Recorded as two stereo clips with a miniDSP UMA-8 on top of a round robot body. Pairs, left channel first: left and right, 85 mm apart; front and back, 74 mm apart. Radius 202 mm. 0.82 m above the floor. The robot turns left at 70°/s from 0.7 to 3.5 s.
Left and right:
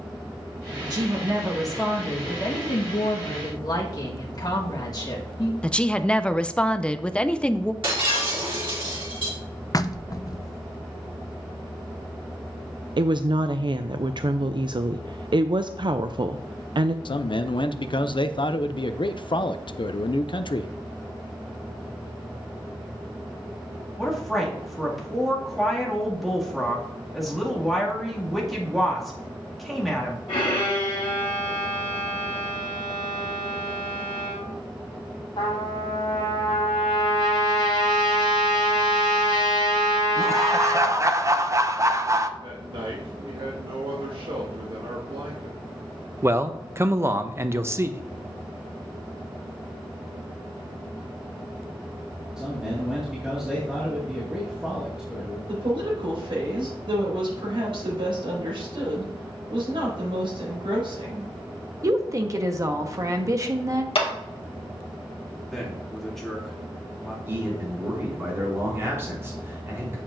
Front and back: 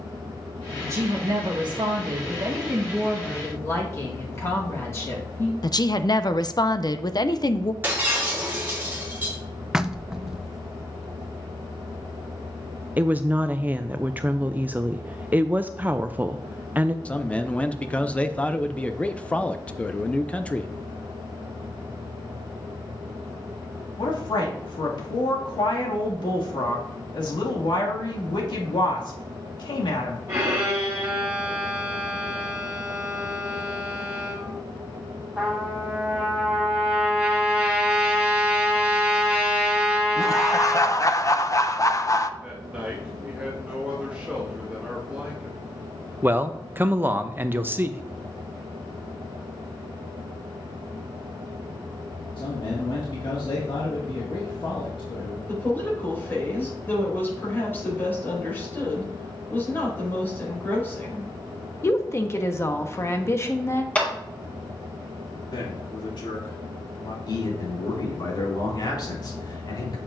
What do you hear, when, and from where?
0.8 s a woman speaking: 120° right, 1.4 m; by 5.5 s 50° left, 1.4 m
5.6 s a woman speaking: 15° left, 0.6 m
7.8 s breaking glass: 115° right, 3 m
9.7 s knocking: 100° left, 0.6 m
13.0 s a woman speaking: 115° right, 0.5 m
17.1 s a man speaking: 70° left, 0.5 m
24.0 s a woman speaking: straight ahead, 2 m
30.3 s a violin: 120° left, 1.5 m
35.4 s a trumpet: 100° left, 2 m
40.2 s laughter: 40° right, 0.8 m
42.4 s a man speaking: 105° right, 1.6 m
46.2 s a man speaking: 135° right, 0.8 m
52.4 s a man speaking: 5° right, 1.9 m
55.5 s a woman speaking: 65° right, 4 m
61.8 s a woman speaking: 45° right, 1.2 m
64.0 s a clap: 75° left, 1.8 m
65.5 s a man speaking: straight ahead, 2.5 m
67.3 s a man speaking: 25° right, 3.5 m